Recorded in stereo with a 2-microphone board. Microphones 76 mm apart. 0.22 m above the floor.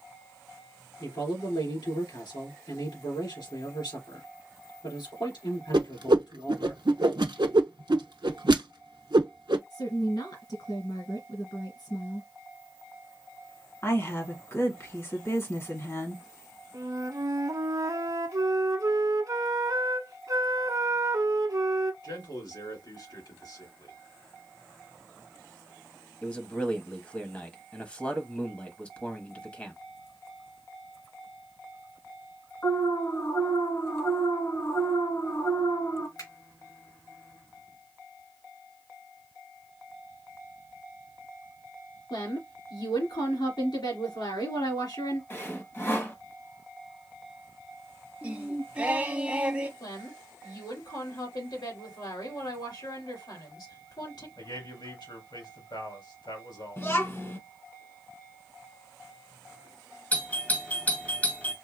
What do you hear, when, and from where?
1.0 s a man speaking: 70° left (ahead or behind), 3 m
5.7 s a whoosh: 75° right (ahead or behind), 0.6 m
9.7 s a woman speaking: 65° left (ahead or behind), 3 m
13.8 s a woman speaking: 35° left (ahead or behind), 1.6 m
16.7 s a flute: 45° right (ahead or behind), 0.5 m
22.0 s a man speaking: 60° left (ahead or behind), 3 m
26.2 s a man speaking: 15° left (ahead or behind), 1.0 m
32.6 s an alarm: 45° left (ahead or behind), 2.5 m
36.2 s a finger snap: 55° left (ahead or behind), 3 m
42.1 s a woman speaking: 70° left (ahead or behind), 3 m
45.3 s sawing: 30° left (ahead or behind), 1.0 m
48.2 s singing: 15° right (ahead or behind), 0.7 m
49.8 s a woman speaking: 70° left (ahead or behind), 3.5 m
54.4 s a man speaking: 70° left (ahead or behind), 3.5 m
56.8 s a child speaking: 30° left (ahead or behind), 1.5 m
60.1 s a doorbell: 20° left (ahead or behind), 1.6 m